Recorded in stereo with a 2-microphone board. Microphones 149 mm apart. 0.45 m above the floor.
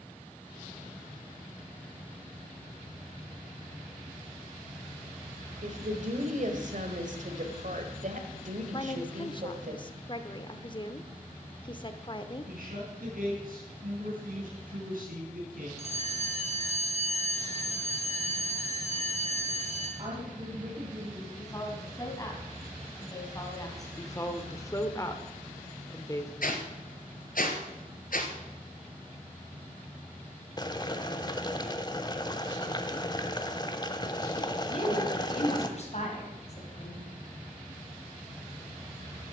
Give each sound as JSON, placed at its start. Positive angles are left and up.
{"t": 5.6, "sound": "a woman speaking", "side_deg": -60, "distance_m": 1.8}
{"t": 8.7, "sound": "a woman speaking", "side_deg": 35, "distance_m": 0.8}
{"t": 12.5, "sound": "a man speaking", "side_deg": -70, "distance_m": 4.0}
{"t": 15.8, "sound": "a bell", "side_deg": 45, "distance_m": 1.9}
{"t": 20.0, "sound": "a woman speaking", "side_deg": -45, "distance_m": 3.5}
{"t": 21.4, "sound": "a woman speaking", "side_deg": 25, "distance_m": 3.0}
{"t": 24.0, "sound": "a woman speaking", "side_deg": 20, "distance_m": 1.1}
{"t": 26.4, "sound": "a whoosh", "side_deg": 70, "distance_m": 1.5}
{"t": 30.6, "sound": "boiling", "side_deg": 30, "distance_m": 0.9}
{"t": 34.7, "sound": "a woman speaking", "side_deg": 50, "distance_m": 3.0}